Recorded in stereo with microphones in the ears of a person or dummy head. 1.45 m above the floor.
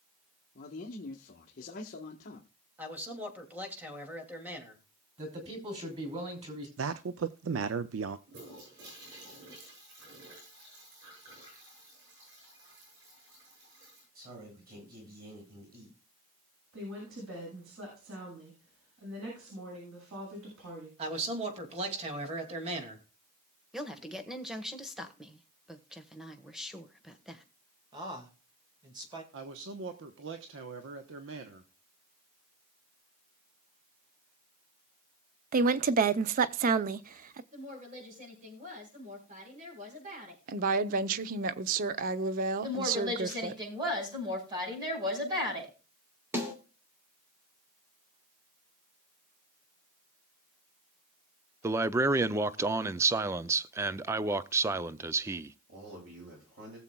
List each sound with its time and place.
0.6 s a man speaking: 50° left (ahead or behind), 1.4 m
2.8 s a man speaking: 10° right (ahead or behind), 2.5 m
5.2 s a man speaking: 35° right (ahead or behind), 3.5 m
6.8 s a man speaking: 70° right (ahead or behind), 0.5 m
8.3 s a toilet flushing: 60° right (ahead or behind), 10 m
14.2 s a man speaking: 50° right (ahead or behind), 7.5 m
16.7 s a woman speaking: 75° right (ahead or behind), 6.5 m
21.0 s a man speaking: 40° right (ahead or behind), 2.5 m
23.7 s a woman speaking: 5° right (ahead or behind), 1.4 m
27.9 s a man speaking: 25° right (ahead or behind), 1.8 m
29.3 s a man speaking: 75° right (ahead or behind), 1.0 m
35.5 s a woman speaking: 45° right (ahead or behind), 0.6 m
37.5 s a woman speaking: 45° right (ahead or behind), 5 m
40.5 s a woman speaking: 50° right (ahead or behind), 0.7 m
42.6 s a woman speaking: 25° right (ahead or behind), 6 m
46.3 s a snare drum: 15° right (ahead or behind), 2.5 m
51.6 s a man speaking: 15° right (ahead or behind), 0.5 m
55.7 s a man speaking: 75° right (ahead or behind), 8 m